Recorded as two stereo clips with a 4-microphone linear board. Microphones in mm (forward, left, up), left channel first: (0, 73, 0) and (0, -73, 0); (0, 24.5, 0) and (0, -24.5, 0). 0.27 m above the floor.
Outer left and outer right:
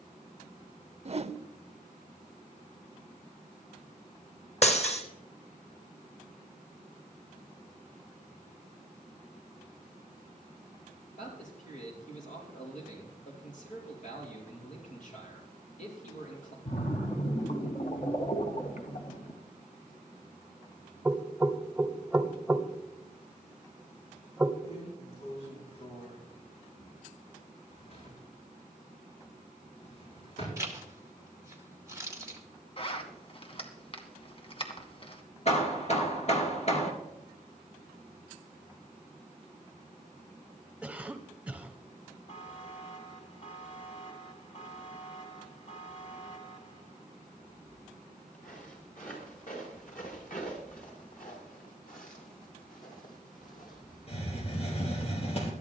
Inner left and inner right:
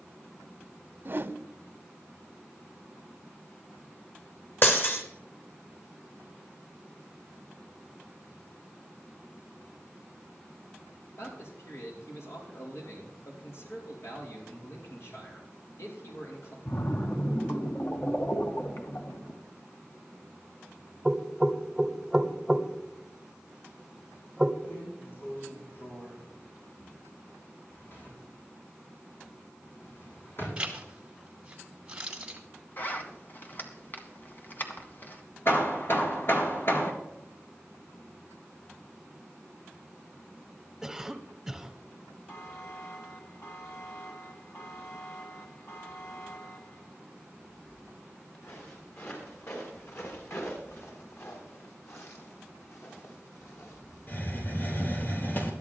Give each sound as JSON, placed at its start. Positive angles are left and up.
{"t": 1.1, "sound": "a whoosh", "side_deg": -45, "distance_m": 0.5}
{"t": 4.6, "sound": "breaking glass", "side_deg": 50, "distance_m": 2.0}
{"t": 11.2, "sound": "a man speaking", "side_deg": 60, "distance_m": 5.0}
{"t": 16.6, "sound": "a splash", "side_deg": 65, "distance_m": 2.0}
{"t": 21.1, "sound": "knocking", "side_deg": -10, "distance_m": 0.9}
{"t": 24.6, "sound": "a drawer", "side_deg": 50, "distance_m": 7.5}
{"t": 30.6, "sound": "a zipper", "side_deg": -20, "distance_m": 2.5}
{"t": 32.8, "sound": "a zipper", "side_deg": 40, "distance_m": 1.7}
{"t": 35.5, "sound": "hammering", "side_deg": 45, "distance_m": 2.5}
{"t": 40.8, "sound": "a cough", "side_deg": -10, "distance_m": 1.1}
{"t": 42.3, "sound": "a buzzer", "side_deg": 55, "distance_m": 2.5}
{"t": 47.5, "sound": "footsteps", "side_deg": 70, "distance_m": 8.5}
{"t": 54.1, "sound": "a hiss", "side_deg": 45, "distance_m": 3.0}